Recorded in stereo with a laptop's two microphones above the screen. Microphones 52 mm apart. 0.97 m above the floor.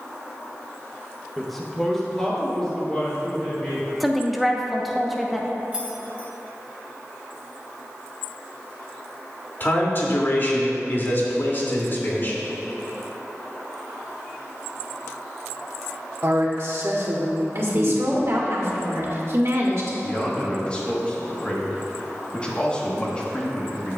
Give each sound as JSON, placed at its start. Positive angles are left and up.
{"t": 1.4, "sound": "a woman speaking", "side_deg": 0, "distance_m": 0.7}
{"t": 4.0, "sound": "a woman speaking", "side_deg": 0, "distance_m": 0.7}
{"t": 5.7, "sound": "keys jangling", "side_deg": -20, "distance_m": 1.2}
{"t": 9.6, "sound": "a man speaking", "side_deg": 45, "distance_m": 2.5}
{"t": 16.2, "sound": "a man speaking", "side_deg": -50, "distance_m": 1.3}
{"t": 17.6, "sound": "a woman speaking", "side_deg": -55, "distance_m": 1.7}
{"t": 20.0, "sound": "a man speaking", "side_deg": 20, "distance_m": 1.2}